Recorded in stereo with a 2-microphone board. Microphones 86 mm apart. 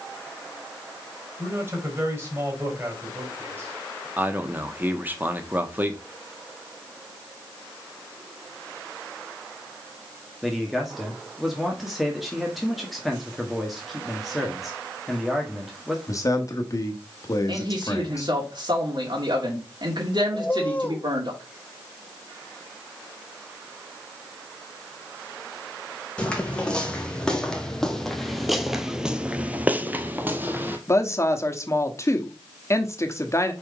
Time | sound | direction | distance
1.4 | a man speaking | 25° right (ahead or behind) | 3.5 m
4.2 | a man speaking | 20° right (ahead or behind) | 1.1 m
10.4 | a man speaking | centre (ahead or behind) | 1.4 m
16.1 | a man speaking | 40° left (ahead or behind) | 1.4 m
17.5 | a man speaking | 65° right (ahead or behind) | 2 m
20.3 | a bird | 20° left (ahead or behind) | 1.1 m
26.2 | footsteps | 10° left (ahead or behind) | 2.0 m
30.9 | a woman speaking | 35° left (ahead or behind) | 1.1 m